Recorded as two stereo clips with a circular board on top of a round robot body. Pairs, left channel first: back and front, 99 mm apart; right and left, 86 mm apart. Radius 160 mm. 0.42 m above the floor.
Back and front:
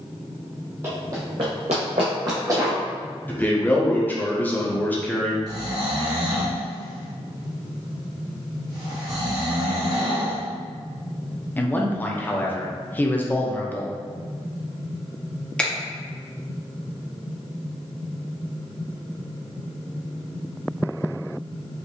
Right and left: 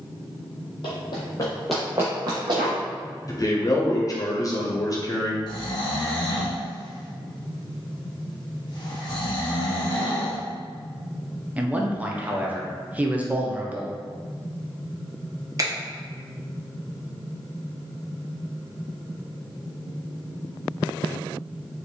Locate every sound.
0.8 s running footsteps: 65° right, 0.8 m; by 2.8 s 65° left, 0.9 m
3.3 s a man speaking: 115° right, 1.1 m
5.5 s snoring: 50° right, 0.6 m
11.6 s a man speaking: 135° left, 0.8 m
15.6 s a finger snap: 105° left, 1.2 m